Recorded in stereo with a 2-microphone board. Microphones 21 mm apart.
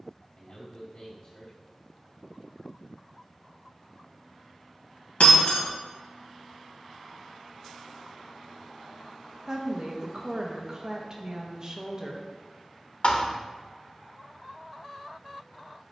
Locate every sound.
0.4 s a man speaking: 55° left (ahead or behind), 2.5 m
5.2 s breaking glass: 75° left (ahead or behind), 1.7 m
9.5 s a woman speaking: 30° right (ahead or behind), 0.9 m
13.0 s a thud: 60° left (ahead or behind), 0.8 m